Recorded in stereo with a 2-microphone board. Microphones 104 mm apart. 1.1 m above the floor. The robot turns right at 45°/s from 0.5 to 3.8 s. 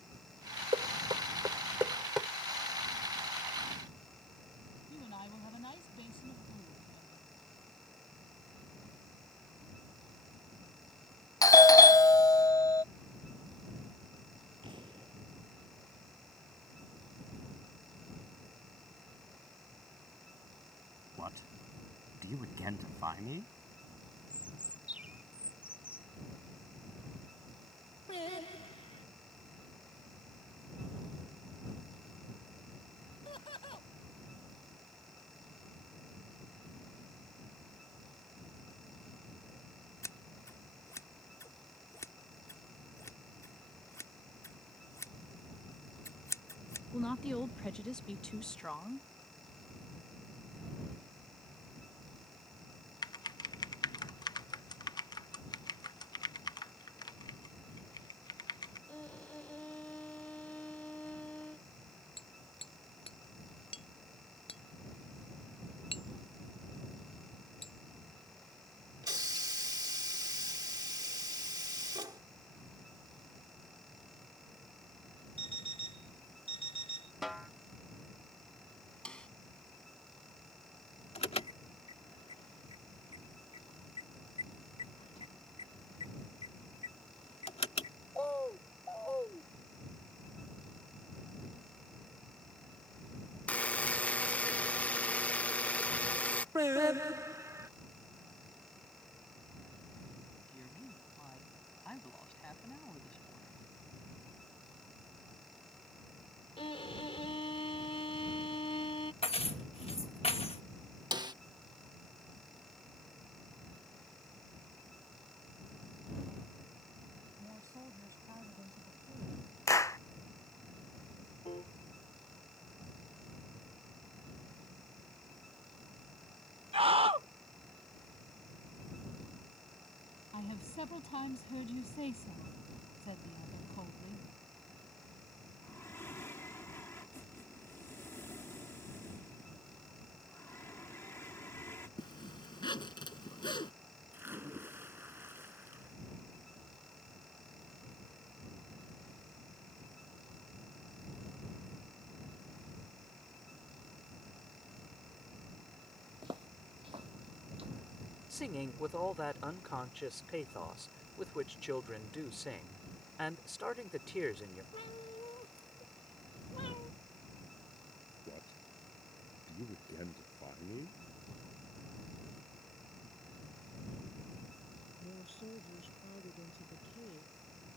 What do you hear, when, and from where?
0.7 s knocking: 70° right (ahead or behind); by 2.3 s centre (ahead or behind)
4.9 s a woman speaking: 60° left (ahead or behind)
11.4 s a doorbell: 35° left (ahead or behind)
14.6 s an explosion: 50° right (ahead or behind)
21.2 s a man speaking: 30° right (ahead or behind)
24.3 s a bird: 15° right (ahead or behind)
28.1 s singing: 75° left (ahead or behind)
33.2 s laughter: 60° left (ahead or behind)
40.0 s scissors: 30° left (ahead or behind)
46.9 s a woman speaking: 5° left (ahead or behind)
53.0 s typing on a keyboard: 45° left (ahead or behind)
58.9 s a violin: 15° left (ahead or behind)
62.2 s hammering: 65° left (ahead or behind)
69.0 s a hiss: 40° right (ahead or behind)
75.4 s an alarm clock: 75° left (ahead or behind)
77.2 s a snare drum: centre (ahead or behind)
79.0 s a snare drum: 10° left (ahead or behind)
81.2 s an alarm: 80° left
88.2 s a bird: 15° left (ahead or behind)
93.5 s a buzzer: 15° left (ahead or behind)
96.5 s singing: 30° right (ahead or behind)
100.5 s a man speaking: 10° left (ahead or behind)
106.6 s a violin: 65° left (ahead or behind)
109.2 s keys jangling: 75° left (ahead or behind)
111.1 s a snare drum: 45° right (ahead or behind)
117.4 s a woman speaking: 30° right (ahead or behind)
119.7 s a clap: 30° left (ahead or behind)
121.5 s a piano: 80° left
126.7 s a scream: 65° right (ahead or behind)
130.3 s a woman speaking: 90° left
135.6 s breathing: 25° left (ahead or behind)
142.0 s a zipper: 50° left (ahead or behind)
144.1 s a splash: 20° right (ahead or behind)
156.2 s footsteps: 55° right (ahead or behind); by 157.7 s 70° right (ahead or behind)
158.3 s a man speaking: centre (ahead or behind)
164.7 s a cat meowing: 70° left (ahead or behind)
168.3 s a man speaking: 40° left (ahead or behind)
175.0 s a woman speaking: 90° left